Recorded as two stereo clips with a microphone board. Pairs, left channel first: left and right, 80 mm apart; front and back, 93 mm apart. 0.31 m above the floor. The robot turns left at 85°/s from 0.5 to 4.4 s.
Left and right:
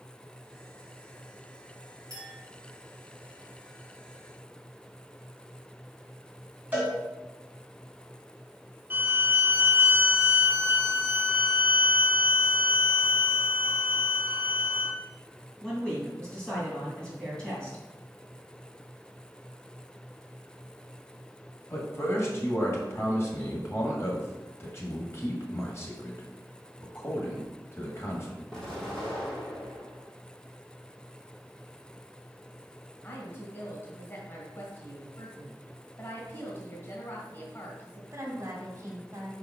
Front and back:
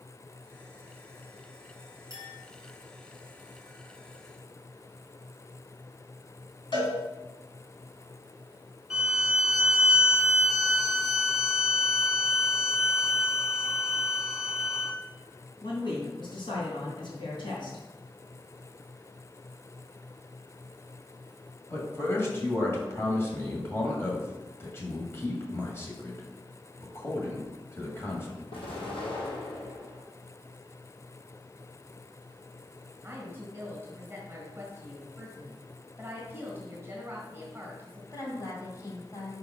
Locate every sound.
2.1 s a clink: 125° right, 2.5 m; by 2.4 s 150° right, 2.5 m
6.7 s a cowbell: 25° right, 2 m
8.9 s a violin: 110° right, 0.6 m
15.6 s a man speaking: 10° left, 3 m
21.7 s a man speaking: 50° left, 1.9 m
28.5 s an explosion: 5° left, 3 m
33.0 s a woman speaking: 130° left, 1.7 m
38.1 s a woman speaking: 40° right, 2.5 m